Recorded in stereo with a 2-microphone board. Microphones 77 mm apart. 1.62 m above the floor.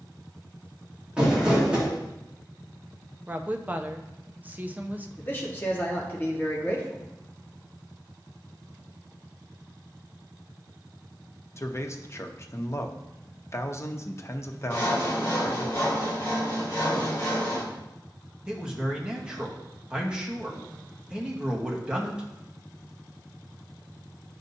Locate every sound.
1.2 s crumpling: 15° right (ahead or behind), 2 m
3.3 s a woman speaking: 20° right (ahead or behind), 0.6 m
5.2 s a man speaking: 25° left (ahead or behind), 1.5 m
11.6 s a man speaking: 35° left (ahead or behind), 0.7 m
14.7 s sawing: 30° left (ahead or behind), 2.5 m
18.5 s a man speaking: 10° right (ahead or behind), 1.3 m